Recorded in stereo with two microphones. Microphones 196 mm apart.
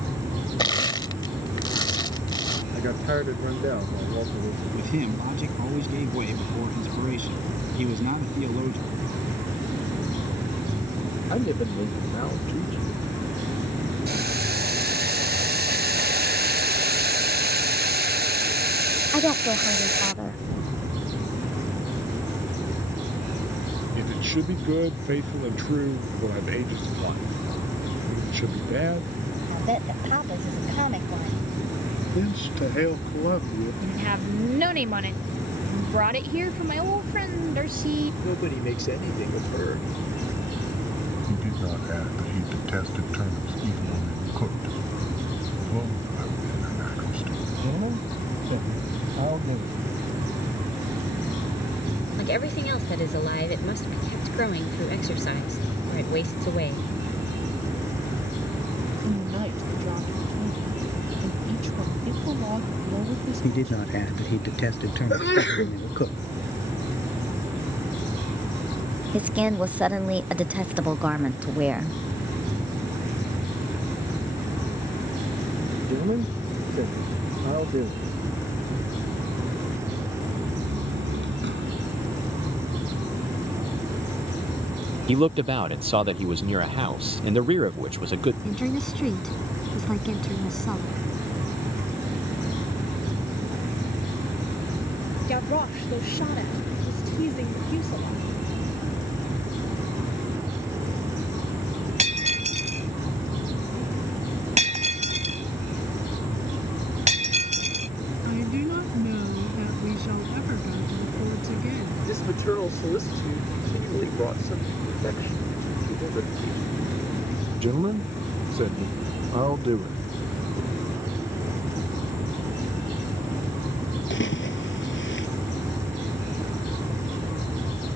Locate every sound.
0.6 s crushing: 25° left (ahead or behind)
2.8 s a man speaking: 70° right (ahead or behind)
4.7 s a man speaking: 40° right (ahead or behind)
11.3 s a man speaking: 30° left (ahead or behind)
14.1 s boiling: 60° right (ahead or behind)
19.1 s a woman speaking: 5° left (ahead or behind)
24.0 s a man speaking: 80° right
29.5 s a woman speaking: 40° right (ahead or behind)
32.1 s a man speaking: 85° left
33.8 s a woman speaking: 45° right (ahead or behind)
38.2 s a man speaking: 70° left (ahead or behind)
41.3 s a man speaking: 5° right (ahead or behind)
47.6 s a man speaking: 40° right (ahead or behind)
52.2 s a woman speaking: 65° left (ahead or behind)
59.0 s a woman speaking: 35° right (ahead or behind)
63.4 s a man speaking: 65° left (ahead or behind)
65.1 s a sneeze: 70° left (ahead or behind)
69.1 s a woman speaking: 5° right (ahead or behind)
75.9 s a man speaking: 50° right (ahead or behind)
80.4 s a door slam: 75° right (ahead or behind)
85.1 s a man speaking: 30° right (ahead or behind)
88.4 s a woman speaking: centre (ahead or behind)
95.3 s a woman speaking: 55° left (ahead or behind)
102.0 s breaking glass: 40° right (ahead or behind)
108.2 s a woman speaking: 60° right (ahead or behind)
112.1 s a woman speaking: 15° left (ahead or behind)
117.6 s a man speaking: 30° right (ahead or behind)
124.1 s a splash: 80° left